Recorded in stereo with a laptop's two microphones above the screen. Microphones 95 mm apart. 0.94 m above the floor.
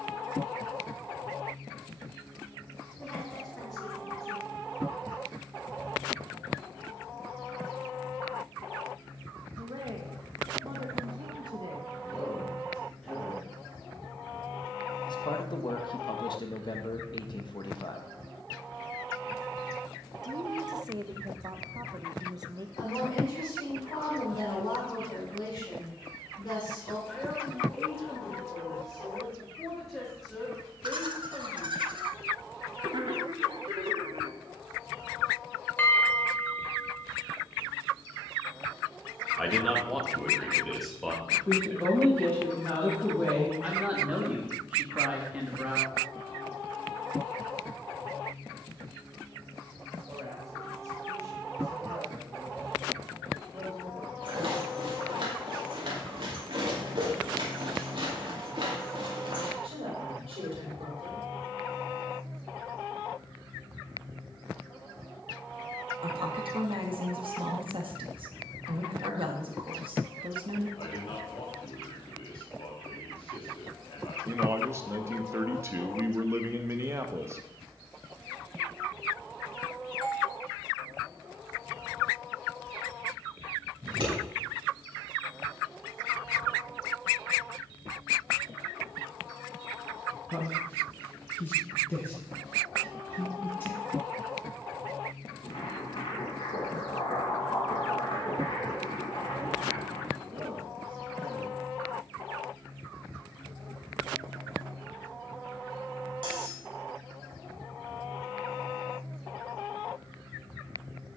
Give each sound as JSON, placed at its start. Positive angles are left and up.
{"t": 3.0, "sound": "a woman speaking", "side_deg": 15, "distance_m": 2.5}
{"t": 9.6, "sound": "a woman speaking", "side_deg": -55, "distance_m": 0.8}
{"t": 11.9, "sound": "a man speaking", "side_deg": 10, "distance_m": 1.3}
{"t": 15.1, "sound": "a man speaking", "side_deg": 50, "distance_m": 1.1}
{"t": 20.2, "sound": "a woman speaking", "side_deg": -45, "distance_m": 0.5}
{"t": 22.8, "sound": "a woman speaking", "side_deg": 45, "distance_m": 5.0}
{"t": 27.1, "sound": "a woman speaking", "side_deg": 5, "distance_m": 2.0}
{"t": 30.8, "sound": "laughter", "side_deg": -55, "distance_m": 1.2}
{"t": 35.8, "sound": "a bell", "side_deg": 20, "distance_m": 0.9}
{"t": 39.4, "sound": "a man speaking", "side_deg": 0, "distance_m": 1.2}
{"t": 41.3, "sound": "a woman speaking", "side_deg": 15, "distance_m": 5.0}
{"t": 43.6, "sound": "a man speaking", "side_deg": -15, "distance_m": 1.3}
{"t": 50.1, "sound": "a man speaking", "side_deg": -30, "distance_m": 4.0}
{"t": 54.2, "sound": "a rattle", "side_deg": -60, "distance_m": 2.5}
{"t": 59.6, "sound": "a woman speaking", "side_deg": -80, "distance_m": 3.5}
{"t": 66.0, "sound": "a woman speaking", "side_deg": -65, "distance_m": 1.4}
{"t": 70.8, "sound": "a man speaking", "side_deg": 70, "distance_m": 2.0}
{"t": 74.3, "sound": "a man speaking", "side_deg": -30, "distance_m": 0.7}
{"t": 80.0, "sound": "a doorbell", "side_deg": 50, "distance_m": 2.0}
{"t": 83.8, "sound": "scissors", "side_deg": -55, "distance_m": 3.0}
{"t": 90.3, "sound": "a man speaking", "side_deg": 20, "distance_m": 1.0}
{"t": 95.4, "sound": "boiling", "side_deg": 65, "distance_m": 3.0}
{"t": 100.1, "sound": "a man speaking", "side_deg": -55, "distance_m": 1.5}
{"t": 106.2, "sound": "cutlery clinking", "side_deg": -60, "distance_m": 3.0}